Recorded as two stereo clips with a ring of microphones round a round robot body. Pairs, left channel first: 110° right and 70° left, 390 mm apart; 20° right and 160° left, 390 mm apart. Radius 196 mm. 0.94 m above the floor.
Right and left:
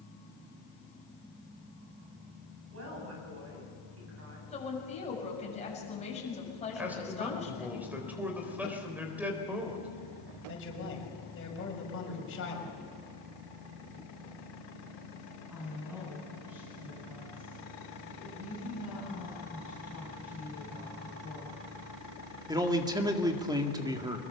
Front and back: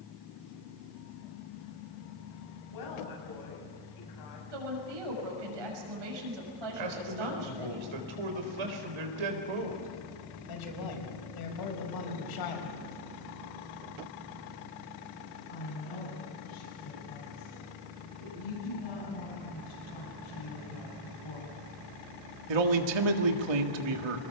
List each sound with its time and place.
2.7 s a woman speaking: 15° left, 8 m
4.5 s a woman speaking: 175° left, 7 m
6.8 s a man speaking: 155° left, 4 m
10.5 s a man speaking: 55° right, 5.5 m
15.5 s a woman speaking: 20° right, 6 m
22.5 s a man speaking: 145° left, 1.9 m